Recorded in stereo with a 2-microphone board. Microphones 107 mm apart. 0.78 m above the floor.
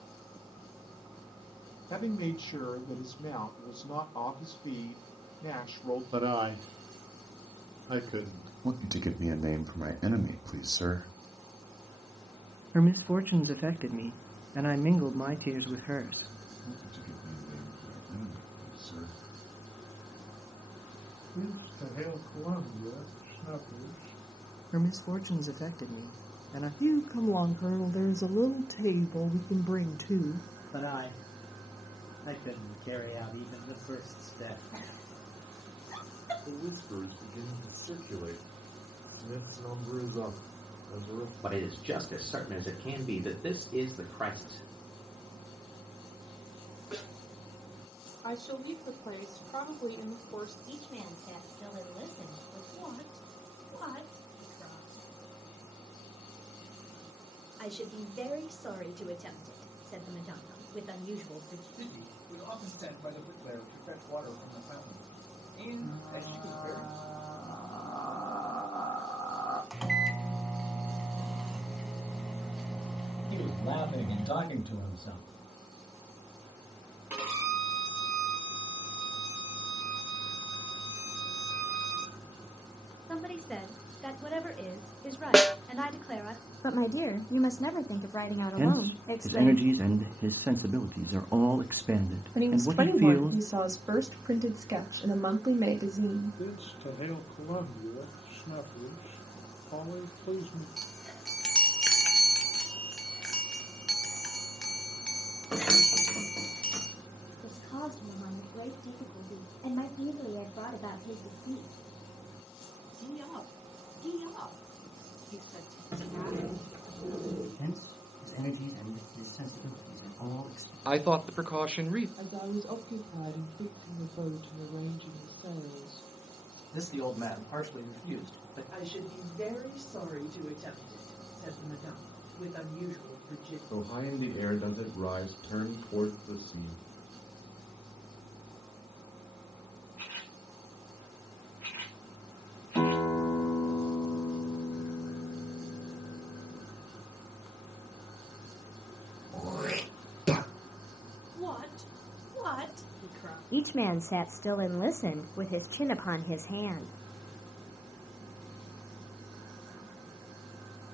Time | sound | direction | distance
1.9 | a man speaking | 45° left (ahead or behind) | 1.4 m
6.1 | a man speaking | 50° right (ahead or behind) | 1.1 m
8.6 | a man speaking | 35° right (ahead or behind) | 0.8 m
12.7 | a man speaking | 15° right (ahead or behind) | 0.5 m
16.6 | a man speaking | 5° right (ahead or behind) | 4.5 m
21.3 | a man speaking | 20° left (ahead or behind) | 3.5 m
24.7 | a man speaking | 30° left (ahead or behind) | 0.6 m
26.8 | a woman speaking | 25° left (ahead or behind) | 0.6 m
30.7 | a man speaking | 35° left (ahead or behind) | 1.1 m
34.7 | a giggle | 25° left (ahead or behind) | 6.5 m
36.5 | a man speaking | 20° right (ahead or behind) | 2.5 m
41.4 | a man speaking | 10° right (ahead or behind) | 1.7 m
46.9 | a snare drum | centre (ahead or behind) | 4 m
48.2 | a woman speaking | 40° left (ahead or behind) | 2.5 m
50.7 | a woman speaking | 10° left (ahead or behind) | 4 m
52.7 | a woman speaking | 5° left (ahead or behind) | 6 m
57.6 | a woman speaking | 5° left (ahead or behind) | 2.5 m
61.8 | a man speaking | 25° left (ahead or behind) | 4.5 m
65.8 | frying | 35° left (ahead or behind) | 3 m
69.7 | a microwave | centre (ahead or behind) | 1.0 m
73.3 | a man speaking | 45° left (ahead or behind) | 3.5 m
77.1 | a violin | 10° right (ahead or behind) | 4 m
83.1 | a woman speaking | 10° left (ahead or behind) | 1.0 m
85.3 | a snare drum | 5° left (ahead or behind) | 0.6 m
86.6 | a woman speaking | 30° left (ahead or behind) | 0.8 m
88.6 | a man speaking | 20° right (ahead or behind) | 0.6 m
92.3 | a woman speaking | 30° right (ahead or behind) | 1.4 m
96.4 | a man speaking | 70° left (ahead or behind) | 1.3 m
100.8 | a chime | 5° left (ahead or behind) | 1.0 m
107.4 | a woman speaking | 40° left (ahead or behind) | 1.3 m
113.0 | a woman speaking | 5° left (ahead or behind) | 6 m
115.9 | a sliding door | 20° right (ahead or behind) | 1.8 m
117.6 | a man speaking | 25° left (ahead or behind) | 6 m
120.8 | a man speaking | 10° right (ahead or behind) | 0.7 m
122.2 | a woman speaking | 50° right (ahead or behind) | 1.5 m
126.7 | a man speaking | 30° left (ahead or behind) | 4 m
128.7 | a woman speaking | centre (ahead or behind) | 4 m
133.7 | a man speaking | 50° left (ahead or behind) | 1.6 m
140.0 | a camera shutter | 20° left (ahead or behind) | 6 m
142.8 | a guitar | 20° left (ahead or behind) | 6 m
149.3 | throat clearing | 5° left (ahead or behind) | 2.5 m
151.3 | a woman speaking | 5° left (ahead or behind) | 3 m
153.5 | a woman speaking | 25° left (ahead or behind) | 0.6 m